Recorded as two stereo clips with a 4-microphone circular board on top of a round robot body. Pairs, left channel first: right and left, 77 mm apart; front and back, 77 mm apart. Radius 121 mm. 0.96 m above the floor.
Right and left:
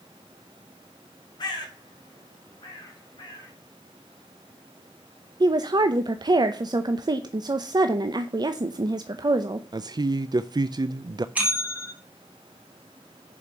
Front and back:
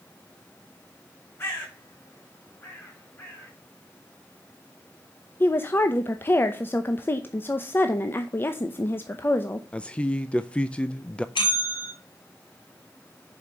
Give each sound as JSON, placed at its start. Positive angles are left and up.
{"t": 1.4, "sound": "a bird", "azimuth_deg": -60, "distance_m": 6.5}
{"t": 5.4, "sound": "a woman speaking", "azimuth_deg": 60, "distance_m": 0.8}
{"t": 9.7, "sound": "a man speaking", "azimuth_deg": 75, "distance_m": 0.6}
{"t": 11.3, "sound": "a bell", "azimuth_deg": 15, "distance_m": 3.0}